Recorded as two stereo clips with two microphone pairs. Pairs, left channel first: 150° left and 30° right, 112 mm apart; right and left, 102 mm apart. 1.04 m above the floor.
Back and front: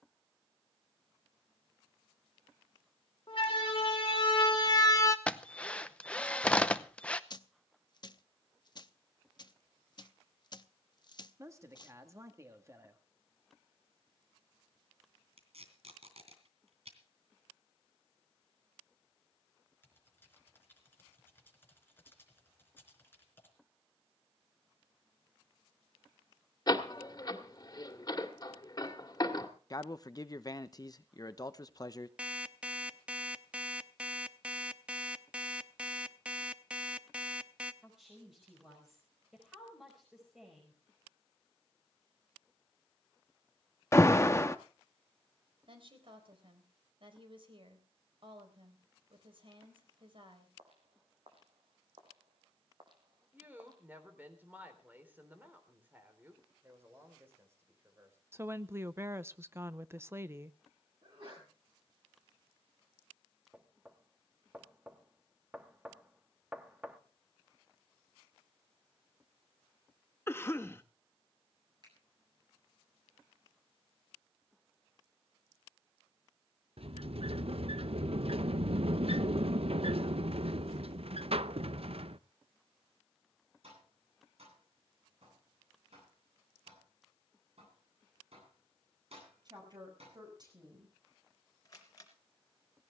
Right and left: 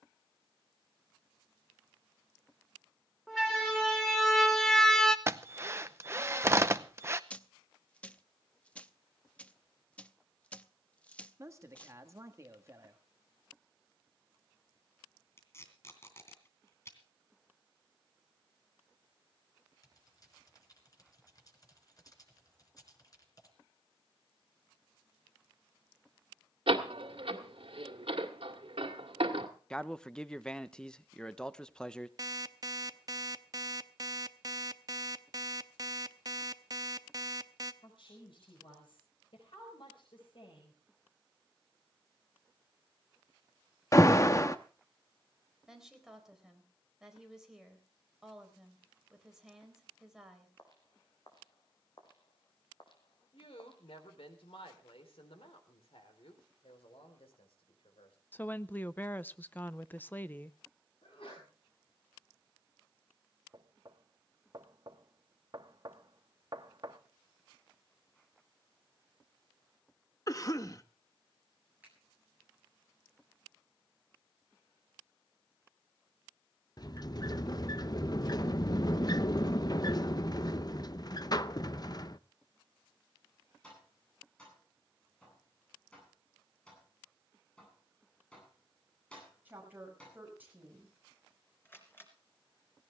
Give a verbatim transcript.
Most of the cats like the old fellow. God will forgive your vanities, your adulterous pleasures. How changed he was, but how much the same. Then she thought of him, that he was here, all of him, with his hands, his eyes. You've never been to my place in the mountains, have you? There was a long distance to be traversed. So when Bleoberis was gone with this lady, Chapter thirteen.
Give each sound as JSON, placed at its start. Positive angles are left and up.
{"t": 3.3, "sound": "a siren", "azimuth_deg": -175, "distance_m": 3.0}
{"t": 5.3, "sound": "a drill", "azimuth_deg": 85, "distance_m": 0.7}
{"t": 7.3, "sound": "a dropped coin", "azimuth_deg": -165, "distance_m": 0.7}
{"t": 11.4, "sound": "a man speaking", "azimuth_deg": 30, "distance_m": 1.5}
{"t": 15.4, "sound": "tape being pulled", "azimuth_deg": -30, "distance_m": 2.5}
{"t": 19.8, "sound": "typing on a keyboard", "azimuth_deg": -140, "distance_m": 4.0}
{"t": 26.7, "sound": "a door slam", "azimuth_deg": 100, "distance_m": 1.9}
{"t": 29.7, "sound": "a man speaking", "azimuth_deg": -170, "distance_m": 0.8}
{"t": 32.2, "sound": "an alarm clock", "azimuth_deg": 45, "distance_m": 0.7}
{"t": 37.8, "sound": "a woman speaking", "azimuth_deg": -115, "distance_m": 5.5}
{"t": 43.9, "sound": "an alarm", "azimuth_deg": -145, "distance_m": 0.9}
{"t": 45.7, "sound": "a woman speaking", "azimuth_deg": 5, "distance_m": 4.0}
{"t": 50.6, "sound": "footsteps", "azimuth_deg": -45, "distance_m": 3.5}
{"t": 53.3, "sound": "a woman speaking", "azimuth_deg": -100, "distance_m": 3.5}
{"t": 56.6, "sound": "a man speaking", "azimuth_deg": -95, "distance_m": 4.0}
{"t": 58.3, "sound": "a woman speaking", "azimuth_deg": -50, "distance_m": 0.6}
{"t": 61.0, "sound": "a sneeze", "azimuth_deg": -70, "distance_m": 9.5}
{"t": 63.5, "sound": "knocking", "azimuth_deg": 45, "distance_m": 1.2}
{"t": 70.3, "sound": "a cough", "azimuth_deg": -140, "distance_m": 1.2}
{"t": 71.8, "sound": "a finger snap", "azimuth_deg": 15, "distance_m": 7.0}
{"t": 76.8, "sound": "a sliding door", "azimuth_deg": -50, "distance_m": 0.6}
{"t": 83.6, "sound": "tapping", "azimuth_deg": -15, "distance_m": 10.0}
{"t": 89.5, "sound": "a woman speaking", "azimuth_deg": 15, "distance_m": 5.5}
{"t": 91.7, "sound": "a camera shutter", "azimuth_deg": -155, "distance_m": 3.0}